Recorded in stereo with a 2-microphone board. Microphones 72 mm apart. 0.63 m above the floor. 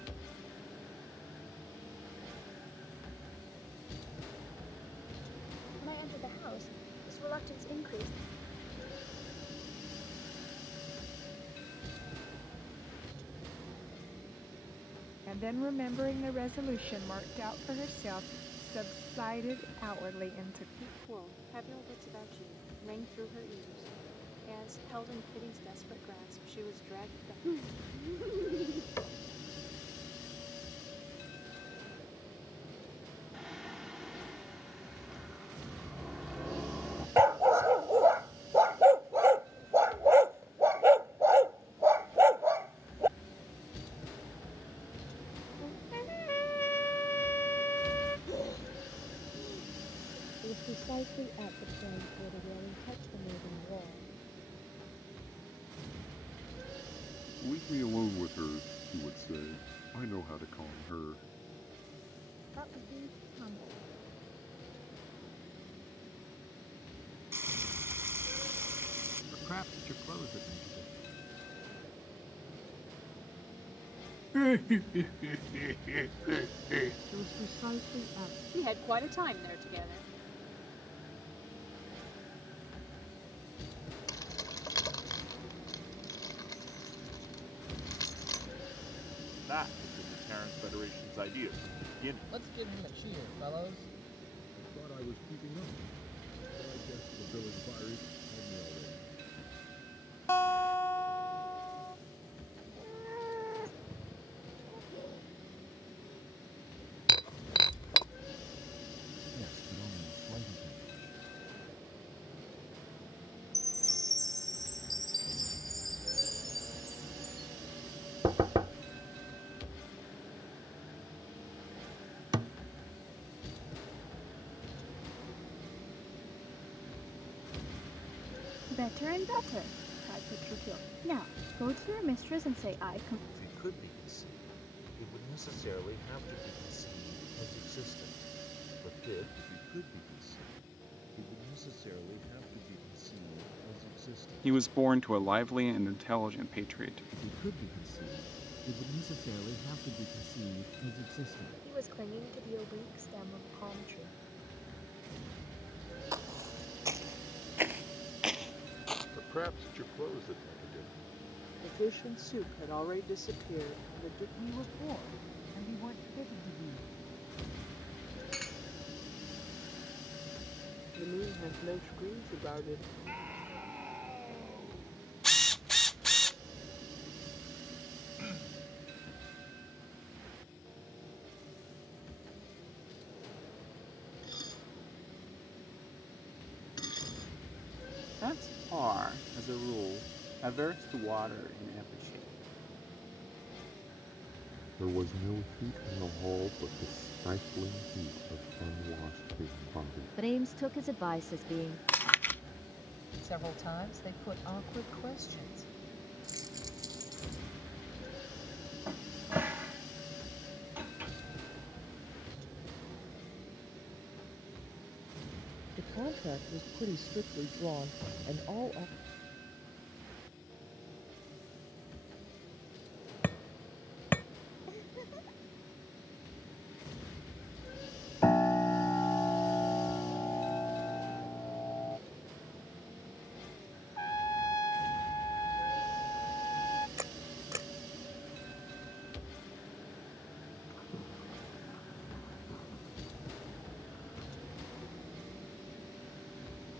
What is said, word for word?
When I entered the house, his reluctance increased. And then, remembering the resolution marked out for herself, subsided outwardly into equal, heavier wits about you rang through her ears, as, held in pity's desperate grasp, she was dragged back. It was precisely at the point where the railing touched the northern wall. "Leave me alone with her," he would say. "I know how to calm her." That would be humble. Or perhaps it's your clothes that make a difference. It was precisely at... We had quite a time there together. That had been the Terran Federation's idea from the beginning. Let's give him a cheer, fellows. I thought I was keeping up, but I guess the village virus had me already. Yes, but only a slight advantage. Better and better, cried Petruchio. Now, go to your mistress and say I com- If it could be conceived, it would necessarily have to be conceived as existent. But this, if it could be conceived, it would necessarily have to be conceived as existent. He was born to a lively and intelligent patriot. If he could be conceived, it would necessarily have to be conceived as existent. He was clinging to the oblique stem of a palm tree. Or perhaps it's your clothes that make a difference. The fish and soup had already disappeared, and the di- We were poor, and we weren't fitted to be. The moon hath no screens about it. Ow! Bats are, as a rule, averse to water in apple shape. There was no heat in the hall but the stifling heat of unwashed his body. But Ames took his advice as being... Several times they put awkward questions. The contract was pretty strictly drawn, and all...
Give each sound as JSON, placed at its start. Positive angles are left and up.
{"t": 5.8, "sound": "a woman speaking", "side_deg": 65}
{"t": 15.3, "sound": "a woman speaking", "side_deg": -20}
{"t": 20.8, "sound": "a woman speaking", "side_deg": -5}
{"t": 27.4, "sound": "laughter", "side_deg": -45}
{"t": 29.0, "sound": "a cupboard door", "side_deg": 40}
{"t": 33.3, "sound": "singing", "side_deg": -5}
{"t": 37.2, "sound": "a dog barking", "side_deg": -40}
{"t": 45.6, "sound": "a trumpet", "side_deg": 30}
{"t": 48.3, "sound": "breathing", "side_deg": 50}
{"t": 50.4, "sound": "a woman speaking", "side_deg": 80}
{"t": 57.4, "sound": "a man speaking", "side_deg": 35}
{"t": 62.6, "sound": "a woman speaking", "side_deg": -45}
{"t": 67.3, "sound": "frying", "side_deg": -30}
{"t": 69.3, "sound": "a man speaking", "side_deg": 20}
{"t": 74.3, "sound": "laughter", "side_deg": -5}
{"t": 77.1, "sound": "a woman speaking", "side_deg": -80}
{"t": 78.5, "sound": "a woman speaking", "side_deg": -55}
{"t": 84.1, "sound": "keys jangling", "side_deg": 55}
{"t": 89.5, "sound": "a man speaking", "side_deg": -40}
{"t": 92.3, "sound": "a man speaking", "side_deg": -75}
{"t": 94.5, "sound": "a man speaking", "side_deg": 20}
{"t": 100.3, "sound": "a guitar", "side_deg": 35}
{"t": 102.6, "sound": "a cat meowing", "side_deg": -35}
{"t": 104.9, "sound": "breathing", "side_deg": 80}
{"t": 107.1, "sound": "breaking glass", "side_deg": 75}
{"t": 109.3, "sound": "a man speaking", "side_deg": -40}
{"t": 113.5, "sound": "a chime", "side_deg": 5}
{"t": 118.2, "sound": "knocking", "side_deg": -65}
{"t": 122.3, "sound": "a thud", "side_deg": -65}
{"t": 128.7, "sound": "a woman speaking", "side_deg": -40}
{"t": 133.3, "sound": "a man speaking", "side_deg": 50}
{"t": 139.4, "sound": "a man speaking", "side_deg": -55}
{"t": 144.4, "sound": "a man speaking", "side_deg": -10}
{"t": 147.1, "sound": "a man speaking", "side_deg": 55}
{"t": 151.7, "sound": "a woman speaking", "side_deg": -35}
{"t": 156.1, "sound": "footsteps", "side_deg": -45}
{"t": 159.2, "sound": "a man speaking", "side_deg": 10}
{"t": 161.6, "sound": "a woman speaking", "side_deg": 55}
{"t": 164.4, "sound": "a woman speaking", "side_deg": 35}
{"t": 168.3, "sound": "a clink", "side_deg": 5}
{"t": 171.0, "sound": "a woman speaking", "side_deg": -10}
{"t": 173.1, "sound": "a scream", "side_deg": -20}
{"t": 175.2, "sound": "a drill", "side_deg": 5}
{"t": 178.2, "sound": "throat clearing", "side_deg": -20}
{"t": 184.2, "sound": "dishes clattering", "side_deg": 65}
{"t": 188.2, "sound": "a man speaking", "side_deg": -45}
{"t": 194.8, "sound": "a man speaking", "side_deg": -45}
{"t": 200.2, "sound": "a woman speaking", "side_deg": 5}
{"t": 201.9, "sound": "chewing", "side_deg": 25}
{"t": 203.2, "sound": "a woman speaking", "side_deg": 45}
{"t": 206.2, "sound": "keys jangling", "side_deg": -55}
{"t": 208.9, "sound": "a cupboard door", "side_deg": -30}
{"t": 215.8, "sound": "a woman speaking", "side_deg": -55}
{"t": 217.9, "sound": "a whoosh", "side_deg": -5}
{"t": 223.2, "sound": "hammering", "side_deg": 25}
{"t": 224.7, "sound": "a giggle", "side_deg": 50}
{"t": 228.2, "sound": "a piano", "side_deg": 35}
{"t": 234.0, "sound": "a trumpet", "side_deg": 55}
{"t": 237.0, "sound": "a camera shutter", "side_deg": -45}
{"t": 240.7, "sound": "a sliding door", "side_deg": 35}